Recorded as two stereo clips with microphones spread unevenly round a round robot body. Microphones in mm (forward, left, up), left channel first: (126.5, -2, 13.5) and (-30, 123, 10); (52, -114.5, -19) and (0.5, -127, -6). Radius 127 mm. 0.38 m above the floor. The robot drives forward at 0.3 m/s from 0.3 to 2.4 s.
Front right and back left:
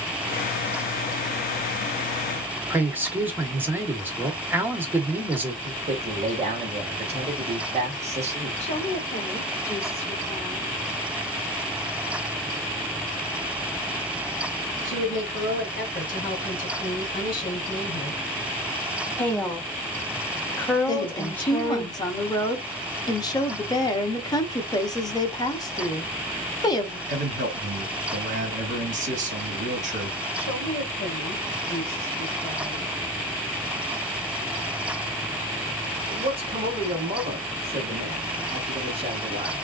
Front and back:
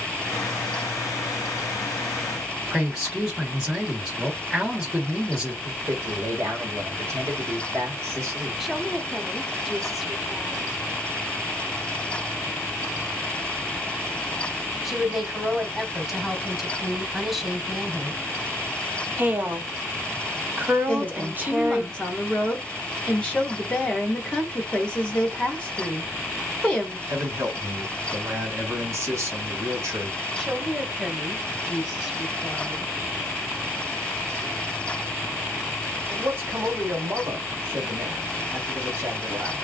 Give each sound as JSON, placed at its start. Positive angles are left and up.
{"t": 2.7, "sound": "a man speaking", "azimuth_deg": 80, "distance_m": 1.1}
{"t": 5.6, "sound": "a man speaking", "azimuth_deg": 170, "distance_m": 1.4}
{"t": 8.6, "sound": "a woman speaking", "azimuth_deg": -65, "distance_m": 0.9}
{"t": 14.8, "sound": "a woman speaking", "azimuth_deg": -65, "distance_m": 1.7}
{"t": 19.2, "sound": "a woman speaking", "azimuth_deg": -115, "distance_m": 0.9}
{"t": 20.9, "sound": "a woman speaking", "azimuth_deg": 15, "distance_m": 1.0}
{"t": 27.1, "sound": "a man speaking", "azimuth_deg": 165, "distance_m": 1.8}
{"t": 30.4, "sound": "a woman speaking", "azimuth_deg": -80, "distance_m": 1.6}
{"t": 36.1, "sound": "a man speaking", "azimuth_deg": 165, "distance_m": 1.4}